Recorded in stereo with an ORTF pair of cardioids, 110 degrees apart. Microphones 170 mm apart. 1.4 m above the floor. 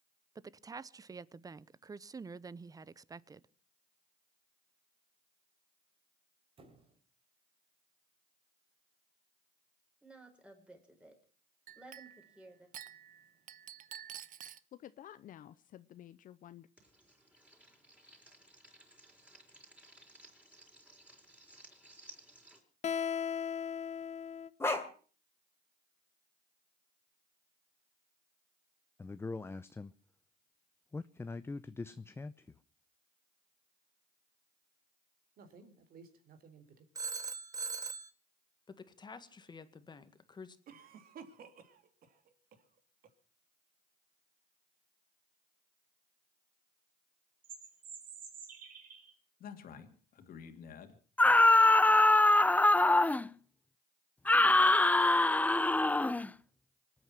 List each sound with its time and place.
0.3 s a woman speaking: 20° right, 0.7 m
6.6 s a squeak: 35° right, 3 m
10.0 s a woman speaking: 5° right, 5 m
11.7 s a clink: 55° right, 0.9 m
14.7 s a woman speaking: 55° left, 0.6 m
16.8 s frying: 5° right, 6 m
22.8 s a guitar: 40° left, 0.8 m
24.6 s a dog barking: 15° left, 3 m
29.0 s a man speaking: 15° left, 0.6 m
35.4 s a man speaking: 60° right, 4 m
37.0 s a phone ringing: 20° right, 0.8 m
38.7 s a woman speaking: 25° left, 1.9 m
40.7 s a cough: 60° right, 3 m
47.4 s a bird: 55° right, 4.5 m
49.4 s a man speaking: 60° left, 2.5 m
51.2 s a scream: 10° left, 0.6 m